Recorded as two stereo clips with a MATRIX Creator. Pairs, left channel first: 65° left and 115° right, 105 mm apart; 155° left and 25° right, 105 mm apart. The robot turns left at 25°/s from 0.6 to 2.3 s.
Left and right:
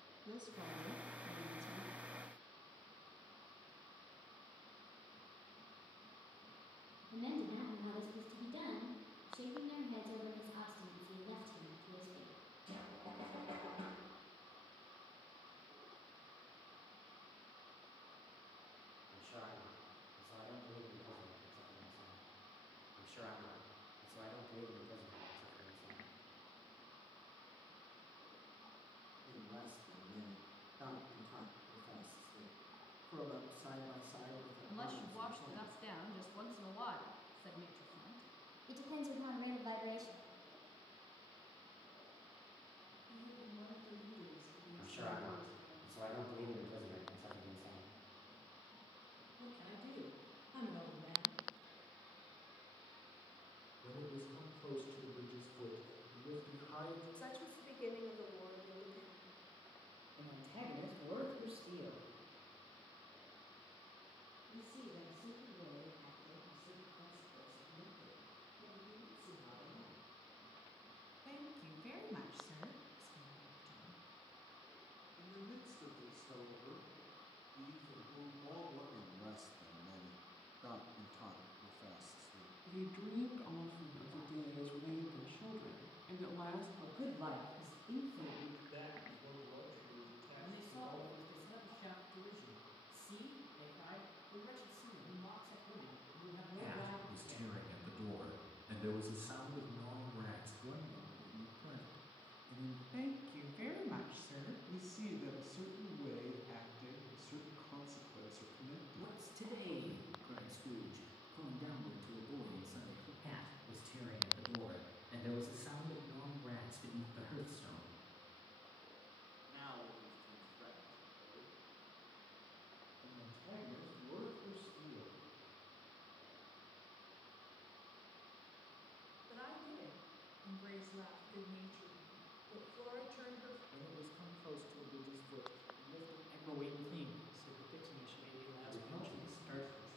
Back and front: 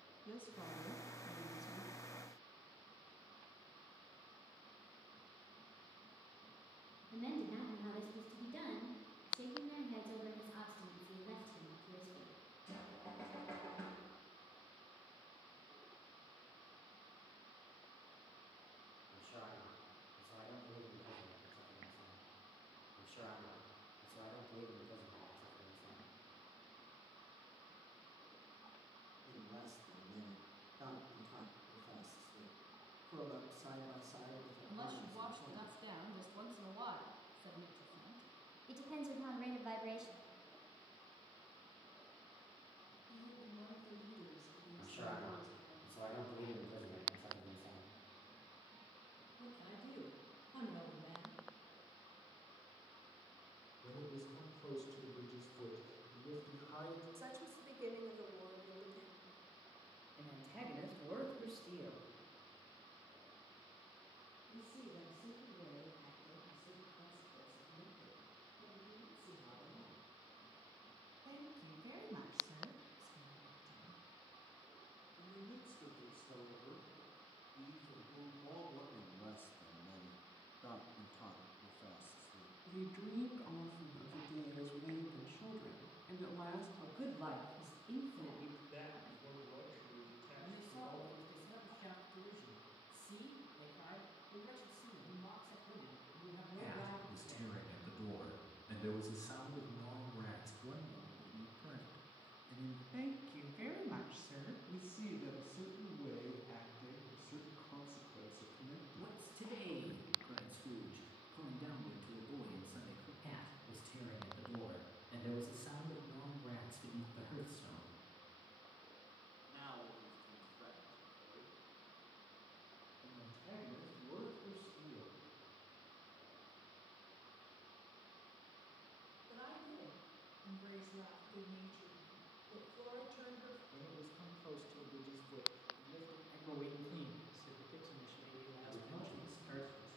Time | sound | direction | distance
0.2 | a woman speaking | 135° right | 1.5 m
7.0 | a woman speaking | 125° right | 3.5 m
12.7 | knocking | 140° right | 2.5 m
19.1 | a man speaking | 150° left | 4 m
23.0 | a man speaking | 160° left | 2.5 m
29.3 | a man speaking | 50° right | 1.5 m
34.7 | a woman speaking | 10° right | 1.4 m
38.7 | a woman speaking | 100° right | 1.4 m
43.1 | a woman speaking | 135° left | 1.6 m
44.8 | a man speaking | 150° left | 4 m
49.4 | a woman speaking | 175° right | 3 m
53.8 | a man speaking | 130° left | 2 m
57.1 | a woman speaking | 5° left | 1.1 m
60.2 | a man speaking | 115° right | 2.5 m
64.5 | a man speaking | 170° left | 2.5 m
71.2 | a woman speaking | 20° right | 1.7 m
75.2 | a man speaking | 150° left | 3.5 m
78.9 | a man speaking | 160° left | 1.1 m
82.7 | a woman speaking | 130° left | 1.2 m
86.8 | a man speaking | 110° right | 1.4 m
88.7 | a man speaking | 115° right | 3.5 m
90.4 | a man speaking | 120° left | 3 m
96.6 | a man speaking | 170° right | 2.0 m
100.6 | a man speaking | 90° right | 1.6 m
102.9 | a woman speaking | 80° right | 1.4 m
104.7 | a man speaking | 155° left | 1.1 m
109.0 | a man speaking | 90° right | 2 m
113.2 | a man speaking | 170° left | 2.5 m
119.5 | a man speaking | 70° right | 2.0 m
123.0 | a man speaking | 140° right | 3.5 m
129.3 | a woman speaking | 45° right | 2 m
133.7 | a man speaking | 135° right | 1.1 m
136.3 | a man speaking | 155° left | 1.7 m
138.6 | a man speaking | 125° left | 4 m